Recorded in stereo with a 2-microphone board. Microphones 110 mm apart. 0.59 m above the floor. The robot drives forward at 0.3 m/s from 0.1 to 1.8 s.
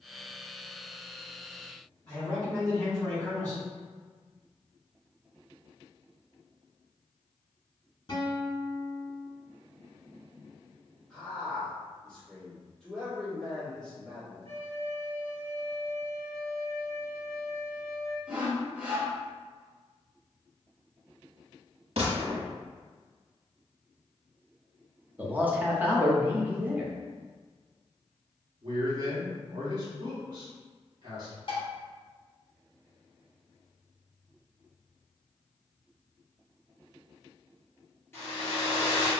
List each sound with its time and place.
2.1 s a man speaking: 15° left (ahead or behind), 1.3 m
8.1 s a guitar: 45° left (ahead or behind), 0.7 m
11.1 s a man speaking: 5° left (ahead or behind), 1.5 m
14.4 s a flute: 60° right (ahead or behind), 0.9 m
18.3 s sawing: 10° right (ahead or behind), 0.7 m
22.0 s a gunshot: 60° right (ahead or behind), 1.0 m
25.2 s a man speaking: 15° right (ahead or behind), 0.6 m
28.6 s a man speaking: 40° right (ahead or behind), 1.4 m
31.5 s dishes clattering: 50° left (ahead or behind), 0.7 m
38.1 s a hair dryer: 20° left (ahead or behind), 1.8 m